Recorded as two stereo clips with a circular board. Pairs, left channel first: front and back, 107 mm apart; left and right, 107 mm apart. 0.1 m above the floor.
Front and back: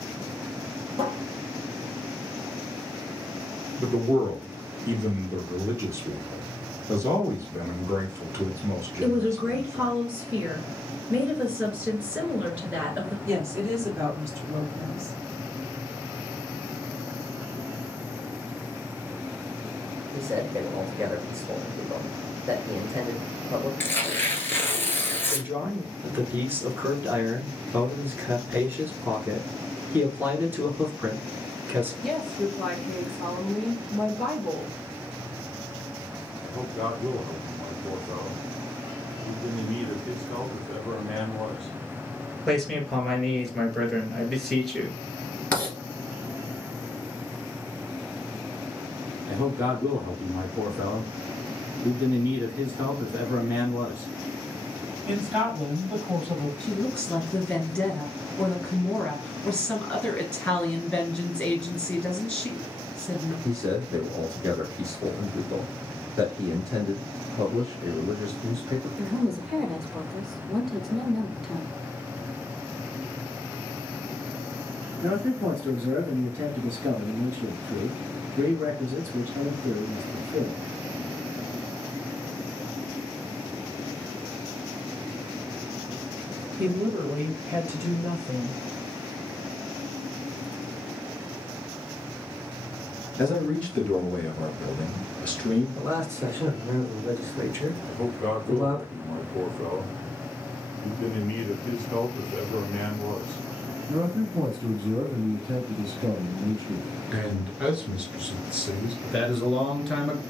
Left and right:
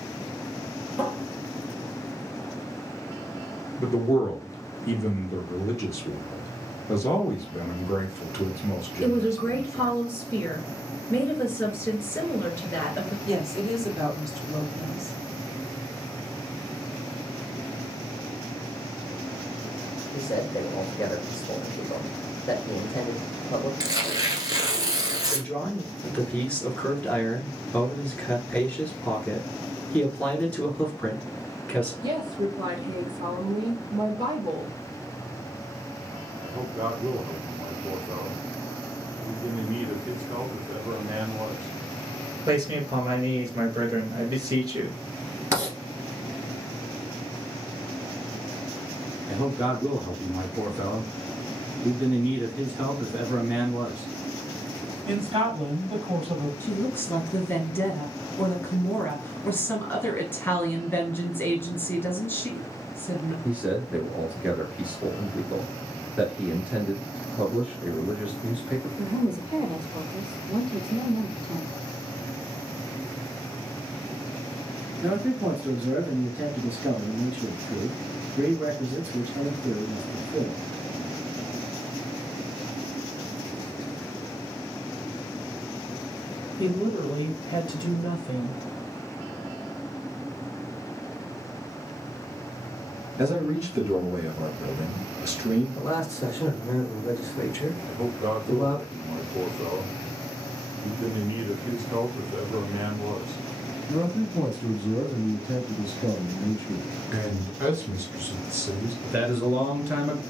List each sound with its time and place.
1.0 s a cupboard door: 165° right, 1.0 m
3.8 s a man speaking: 140° left, 1.6 m
9.0 s a woman speaking: 130° left, 1.6 m
13.2 s a woman speaking: 125° right, 2 m
20.1 s a man speaking: 130° left, 1.7 m
23.8 s tearing paper: 60° right, 0.8 m
25.3 s a man speaking: 145° left, 1.2 m
32.0 s a woman speaking: 90° right, 1.6 m
36.4 s a man speaking: 100° right, 1.2 m
42.5 s a man speaking: 90° right, 1.6 m
45.5 s writing: 65° right, 1.9 m
49.3 s a man speaking: 145° right, 1.3 m
55.0 s a man speaking: 110° right, 2 m
56.6 s a woman speaking: 60° left, 1.3 m
63.4 s a man speaking: 155° right, 1.7 m
69.0 s a woman speaking: 90° right, 1.4 m
75.0 s a man speaking: 150° right, 1.3 m
86.6 s a woman speaking: 115° left, 1.7 m
93.2 s a man speaking: 70° right, 1.7 m
95.8 s a man speaking: 135° left, 1.6 m
97.8 s a man speaking: 65° right, 1.8 m
103.9 s a man speaking: 150° left, 2.5 m
107.1 s a man speaking: 115° right, 1.3 m
109.0 s a man speaking: 85° right, 1.4 m